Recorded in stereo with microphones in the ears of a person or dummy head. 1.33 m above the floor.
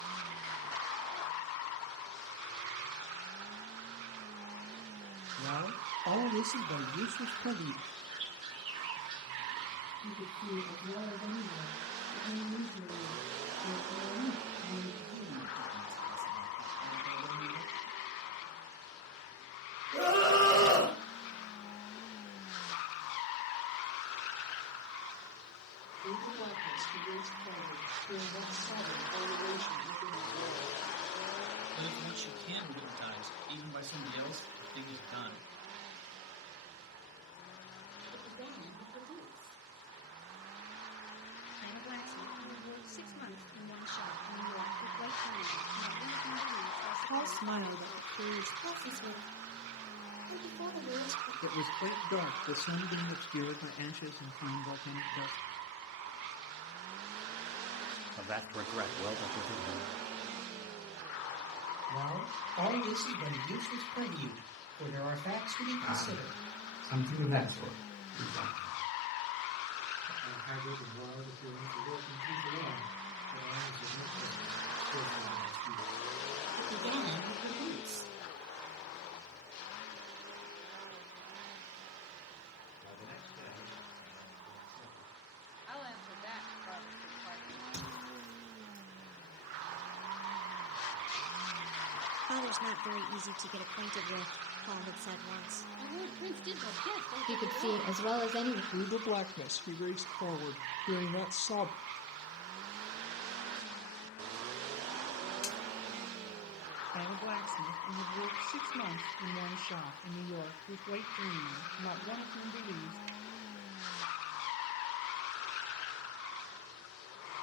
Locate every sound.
5.4 s a man speaking: 70° right (ahead or behind), 0.8 m
7.8 s a bird: 30° right (ahead or behind), 1.0 m
10.0 s a woman speaking: 35° right (ahead or behind), 6.5 m
15.0 s a man speaking: 80° right, 1.7 m
19.9 s a scream: 25° right (ahead or behind), 7.5 m
26.0 s a woman speaking: centre (ahead or behind), 3.5 m
31.8 s a man speaking: 70° right (ahead or behind), 2 m
38.1 s a woman speaking: 20° right (ahead or behind), 5 m
41.6 s a woman speaking: 55° left (ahead or behind), 1.2 m
47.0 s a woman speaking: 80° right, 0.7 m
48.6 s a woman speaking: 75° right (ahead or behind), 1.5 m
51.4 s a man speaking: 80° left, 1.0 m
58.2 s a man speaking: 15° right (ahead or behind), 0.8 m
61.9 s a man speaking: 20° right (ahead or behind), 5 m
65.8 s a man speaking: 15° right (ahead or behind), 4.5 m
70.2 s a man speaking: 35° right (ahead or behind), 9.5 m
76.6 s a woman speaking: 65° right (ahead or behind), 2 m
82.8 s a man speaking: 40° right (ahead or behind), 9 m
85.7 s a woman speaking: centre (ahead or behind), 1.1 m
87.5 s a crack: 15° right (ahead or behind), 5.5 m
92.3 s a woman speaking: 40° right (ahead or behind), 0.6 m
95.8 s a woman speaking: 30° right (ahead or behind), 0.8 m
97.3 s a woman speaking: 5° left (ahead or behind), 1.0 m
98.7 s a woman speaking: 30° left (ahead or behind), 0.6 m
105.4 s a crack: 80° left, 1.3 m
106.9 s a woman speaking: 40° left (ahead or behind), 0.8 m
113.1 s a snare drum: 75° right (ahead or behind), 0.9 m